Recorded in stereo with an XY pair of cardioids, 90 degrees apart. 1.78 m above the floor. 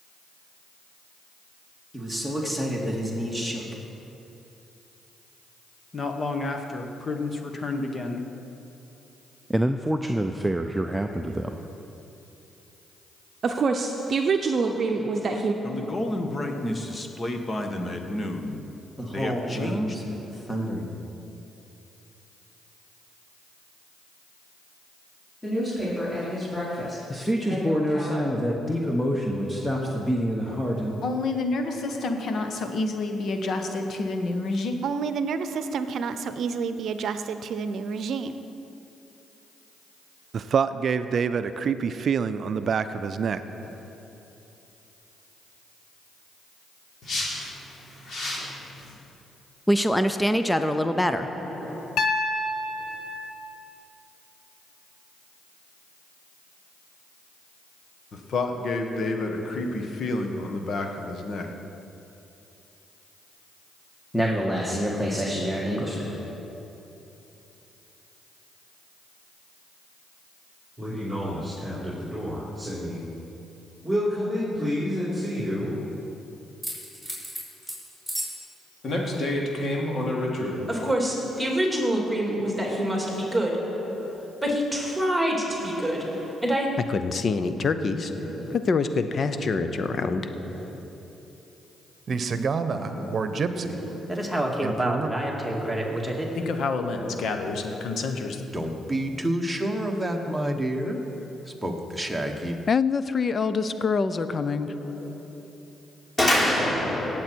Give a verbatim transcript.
He was so excited that his knees shook. Not long after, Prudence returned again. An unfortunate affair here happened to them. Of course, the original agreement was that he... From the golden brightness displayed by them at noon, the they have changed... Thunder. The newspaper at his breakfast. His features bore no sign of that deep emotion which stops the beating of the heart. And only the nervous system cannot so easily be adjusted to the new regime. Only the nervous system cannot so easily be adjusted to the new regime. The thought gave David a creepy feeling on the back of his neck. We shall understand each other a little better. The thought gave David a creepy feeling on the back of his neck. Nevertheless, in your place I should marry an Englishman. Lady Nollis tapped at the door, saying, "Will come in, please, and see you." The next day it came on a return. Of course, the original agreement was that he must be good. But he tried to be good, and I... I couldn't see any turkeys, but there was good pasturage around. The Sagana, or gypsy. That is how it came about that I obtained credit, which I didn't think of how a lens gathers and concenters. Don't be too sure of that, my dear, spoke the Shaggy. And the three eldest girls are coming.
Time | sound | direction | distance
1.9 | a man speaking | 10° left | 2.5 m
5.9 | a man speaking | 35° left | 1.5 m
9.5 | a man speaking | 10° right | 0.5 m
13.4 | a woman speaking | 50° right | 0.7 m
15.6 | a man speaking | 30° left | 1.5 m
19.0 | a man speaking | 20° left | 2.5 m
25.4 | a woman speaking | 10° left | 4.5 m
27.1 | a man speaking | 10° left | 1.3 m
31.0 | a woman speaking | 60° left | 1.3 m
34.8 | a woman speaking | 70° right | 0.7 m
40.3 | a man speaking | 55° right | 0.5 m
47.0 | a whoosh | 55° left | 4 m
49.7 | a woman speaking | 5° left | 0.6 m
52.0 | a piano | 65° left | 1.1 m
58.1 | a man speaking | 55° left | 1.6 m
64.1 | a man speaking | straight ahead | 1.6 m
70.8 | a man speaking | 5° right | 4 m
76.6 | keys jangling | 5° left | 4.5 m
78.8 | a man speaking | 50° left | 3 m
80.7 | a woman speaking | 10° right | 2.5 m
86.8 | a man speaking | 45° left | 0.8 m
92.1 | a man speaking | 50° right | 1.0 m
94.1 | a man speaking | straight ahead | 2 m
96.3 | a man speaking | 65° left | 1.2 m
98.5 | a man speaking | 10° right | 1.4 m
102.7 | a woman speaking | 40° left | 0.6 m
106.2 | a door slam | 25° left | 3 m